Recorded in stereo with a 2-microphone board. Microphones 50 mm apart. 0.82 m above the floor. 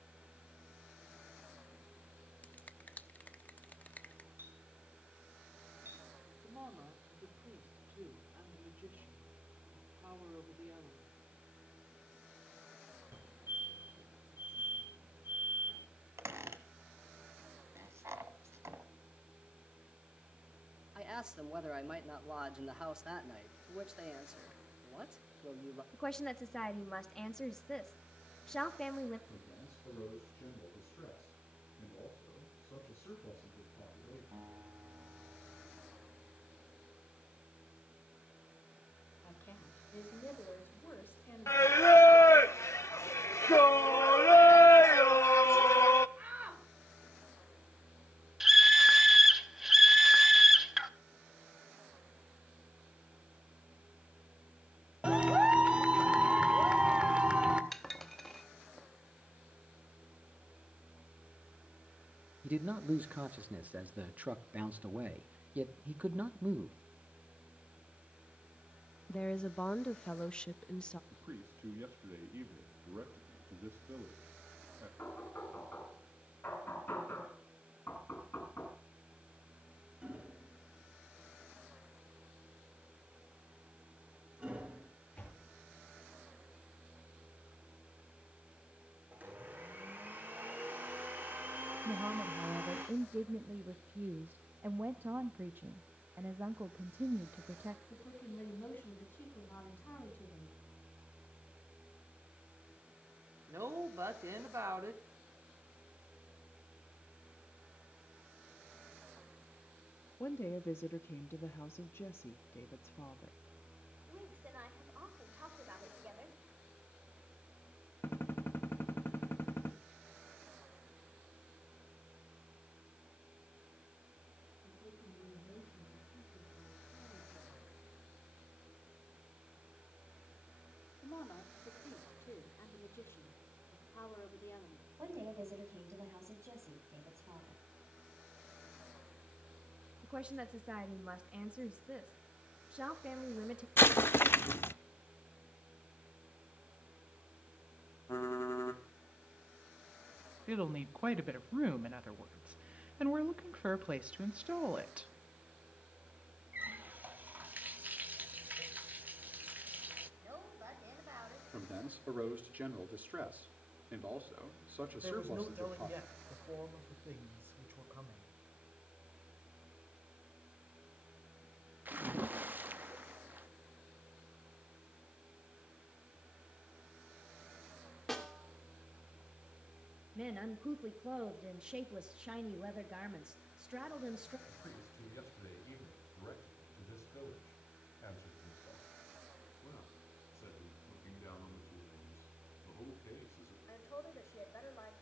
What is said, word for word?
The monarch, the priest too, and the magician have power over the elements. I asked them whether I might not lodge in the house that night, to which they answered, "What? Will you lo-" The question that society must answer is this. Shall family live... Against arose general distress, and also such a surplus of the population. A cat is Nibbler's worst enemy. He did not lose consciousness as the truck bounced away, yet he could not move. There is a bond of fellowship in some... The priest who yesterday evening directed me to this village. Muhammad, however, indignantly refused and went on preaching, and his uncle continued to protect the quick and ready motion of the chief was not entirely to him. No buts in about it. One day a visitor came to the house of Jesse, David's father. Blinks and I have often talked about it together. The monarch, the priest too, and the magician have power over the elements. One day a visitor came to the house of Jesse, David's father. The question that society must answer is this. Shall family limit... It'll need quite a bit of room, in other words, and we're looking for a place to install it. No buts in about it. From thence arose general distress, and also such a there surplus was no telling pop- yet the form of the things which were coming. Men uncouthly clothed in shapeless, shiny leather garments straddled and struck. The priest who yesterday evening directed me to this village answered himself. Well, said he, looking down on the two ladies, the whole case is... I have told her that she had better lie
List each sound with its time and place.
2.4 s a finger snap: 35° left (ahead or behind), 0.9 m
4.4 s a clink: 55° right (ahead or behind), 6 m
6.4 s a woman speaking: 40° right (ahead or behind), 2.5 m
13.1 s a fire alarm: 55° right (ahead or behind), 5.5 m
16.2 s a squeak: 65° right (ahead or behind), 1.7 m
20.9 s a man speaking: 15° right (ahead or behind), 1.5 m
25.9 s a woman speaking: 10° left (ahead or behind), 1.6 m
29.3 s a man speaking: 55° left (ahead or behind), 9.5 m
34.3 s a guitar: 85° right, 4.5 m
39.2 s a woman speaking: 45° left (ahead or behind), 3 m
41.5 s singing: 70° left (ahead or behind), 0.6 m
46.2 s a shout: 35° right (ahead or behind), 4 m
48.4 s a scream: 5° right (ahead or behind), 1.5 m
55.0 s a clap: 20° right (ahead or behind), 1.8 m
57.7 s dishes clattering: 5° left (ahead or behind), 0.8 m
62.4 s a man speaking: 35° right (ahead or behind), 1.2 m
69.1 s a woman speaking: 20° left (ahead or behind), 0.6 m
71.1 s a man speaking: 60° right (ahead or behind), 1.4 m
75.0 s knocking: 45° left (ahead or behind), 7 m
80.0 s hammering: 30° right (ahead or behind), 7 m
85.1 s a door slam: 35° left (ahead or behind), 10 m
89.1 s a blender: 35° right (ahead or behind), 8 m
91.8 s a woman speaking: 45° right (ahead or behind), 0.8 m
97.9 s a woman speaking: 40° left (ahead or behind), 9 m
103.5 s a woman speaking: 70° right (ahead or behind), 1.9 m
110.2 s a woman speaking: 55° left (ahead or behind), 1.0 m
114.1 s a woman speaking: 40° right (ahead or behind), 3.5 m
118.0 s a gunshot: 50° left (ahead or behind), 1.1 m
124.6 s a woman speaking: 45° left (ahead or behind), 9 m
131.0 s a woman speaking: 55° left (ahead or behind), 2.5 m
135.0 s a woman speaking: 70° right (ahead or behind), 7 m
140.0 s a woman speaking: 25° right (ahead or behind), 1.3 m
143.8 s an explosion: 50° left (ahead or behind), 0.5 m
148.1 s typing on a keyboard: 65° left (ahead or behind), 2 m
150.5 s a woman speaking: 25° right (ahead or behind), 1.1 m
156.5 s a running tap: 35° right (ahead or behind), 0.7 m
160.2 s a woman speaking: 70° right (ahead or behind), 3.5 m
161.5 s a man speaking: 35° right (ahead or behind), 2 m
164.9 s a man speaking: 45° right (ahead or behind), 2.5 m
171.8 s a splash: 40° right (ahead or behind), 0.5 m
178.1 s a snare drum: 5° left (ahead or behind), 2.5 m
180.2 s a woman speaking: 20° right (ahead or behind), 1.4 m
184.5 s a man speaking: 75° left (ahead or behind), 6 m
189.6 s a man speaking: 65° left (ahead or behind), 8 m
193.7 s a woman speaking: 70° left (ahead or behind), 3 m